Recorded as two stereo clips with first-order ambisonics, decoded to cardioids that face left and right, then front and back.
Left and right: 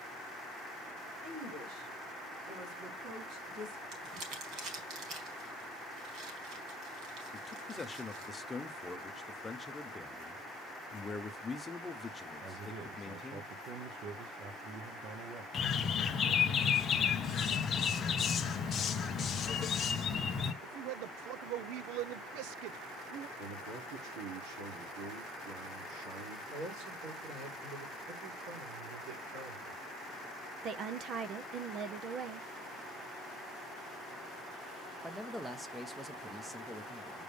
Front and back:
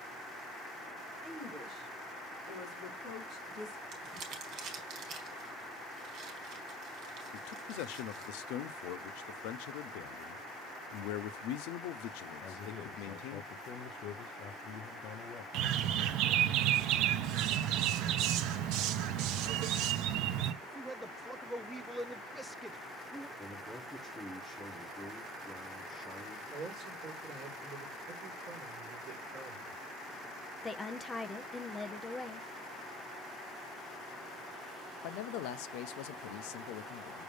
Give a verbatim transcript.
English was reproached this. He took possession of the stone fort which the French had abandoned, and where with reasonable vigilance they could maintain the service after you had gone away. You had the pluck of a weevil in a biscuit. And above the tree shone a great, round, shiny. I also thought that I had committed every crime you did come. They untied it and led it away. But nevertheless, Grace was a pretty simple-looking girl.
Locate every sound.
1.2 s a woman speaking: 80° right, 4.5 m; by 3.8 s 60° right, 4 m
3.9 s crumpling: 130° right, 3.5 m
7.3 s a man speaking: 10° left, 0.7 m
12.4 s a man speaking: 40° right, 0.9 m
15.5 s a bird: 155° left, 0.7 m
20.6 s a man speaking: 90° right, 0.5 m
23.4 s a man speaking: 80° right, 2.5 m
26.5 s a man speaking: 130° right, 4 m
30.6 s a woman speaking: 70° right, 0.5 m
35.0 s a man speaking: 5° right, 0.6 m